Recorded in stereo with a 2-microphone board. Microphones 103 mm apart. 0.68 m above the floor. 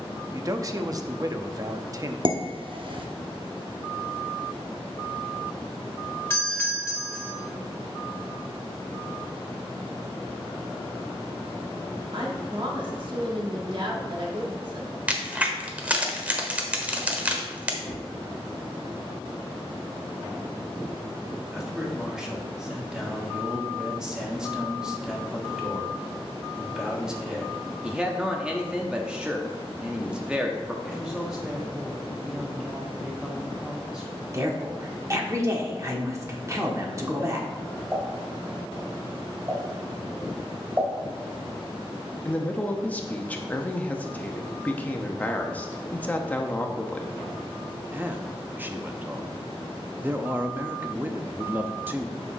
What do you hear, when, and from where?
0.3 s a man speaking: 35° right (ahead or behind), 0.6 m
2.2 s dishes clattering: 55° right (ahead or behind), 0.7 m
6.3 s a doorbell: 25° left (ahead or behind), 1.8 m
12.1 s a woman speaking: 55° right (ahead or behind), 1.6 m
15.1 s a crack: 15° right (ahead or behind), 1.1 m
17.9 s a thud: 35° left (ahead or behind), 1.2 m
21.5 s a man speaking: 5° right (ahead or behind), 1.5 m
27.8 s a man speaking: 10° right (ahead or behind), 0.7 m
30.8 s a woman speaking: 15° right (ahead or behind), 3.5 m
34.3 s a woman speaking: 30° right (ahead or behind), 1.5 m
37.9 s a pop: 25° right (ahead or behind), 2 m
42.2 s a man speaking: 15° left (ahead or behind), 0.8 m
47.9 s a man speaking: 20° right (ahead or behind), 0.5 m